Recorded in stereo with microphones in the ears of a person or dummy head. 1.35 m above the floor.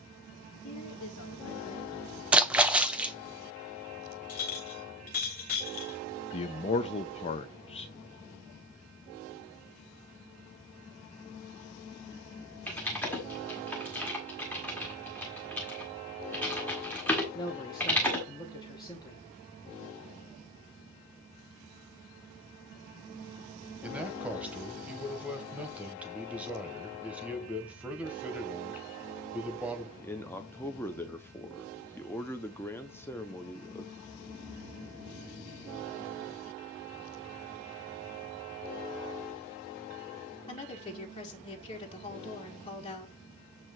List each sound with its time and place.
0.6 s a woman speaking: 70° left (ahead or behind), 1.6 m
2.3 s a splash: 5° right (ahead or behind), 0.6 m
4.3 s a clink: 40° left (ahead or behind), 0.7 m
6.3 s a man speaking: 30° left (ahead or behind), 0.6 m
12.7 s typing on a keyboard: 10° left (ahead or behind), 1.3 m
17.3 s a man speaking: 20° left (ahead or behind), 1.1 m
23.8 s a man speaking: 10° right (ahead or behind), 1.2 m
30.0 s a man speaking: 10° left (ahead or behind), 0.9 m
34.0 s snoring: 40° right (ahead or behind), 4.5 m
40.5 s a woman speaking: 25° left (ahead or behind), 1.5 m